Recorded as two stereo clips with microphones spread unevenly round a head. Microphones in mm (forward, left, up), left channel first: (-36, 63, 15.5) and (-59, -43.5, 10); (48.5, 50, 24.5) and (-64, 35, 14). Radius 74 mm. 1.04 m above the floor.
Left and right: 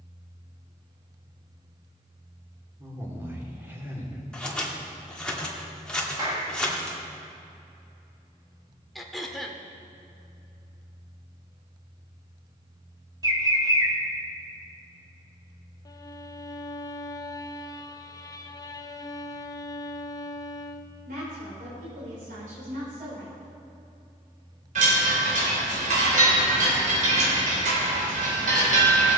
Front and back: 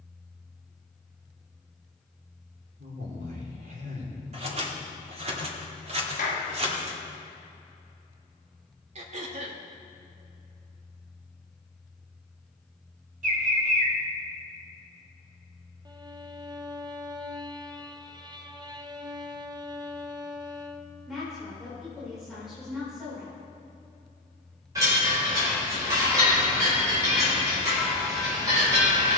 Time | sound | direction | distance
2.8 | a man speaking | 170° right | 3 m
4.3 | scissors | 160° left | 2 m
6.2 | a clap | 35° right | 1.6 m
8.9 | throat clearing | 165° left | 1.3 m
13.2 | a bird | 160° right | 2 m
15.8 | a violin | 135° left | 0.9 m
21.1 | a woman speaking | 85° right | 3 m
24.8 | a chime | 100° right | 4 m